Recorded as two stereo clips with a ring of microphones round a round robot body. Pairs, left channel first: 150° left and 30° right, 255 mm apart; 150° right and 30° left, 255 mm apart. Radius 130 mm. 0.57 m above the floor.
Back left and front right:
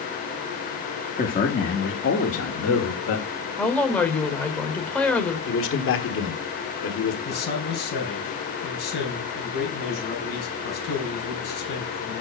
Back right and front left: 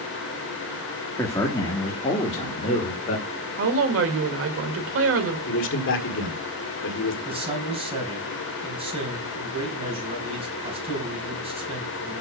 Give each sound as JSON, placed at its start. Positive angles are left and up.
{"t": 1.2, "sound": "a man speaking", "azimuth_deg": 135, "distance_m": 1.3}
{"t": 3.6, "sound": "a woman speaking", "azimuth_deg": 65, "distance_m": 2.0}
{"t": 5.5, "sound": "a man speaking", "azimuth_deg": 180, "distance_m": 1.7}
{"t": 7.2, "sound": "a man speaking", "azimuth_deg": 100, "distance_m": 4.5}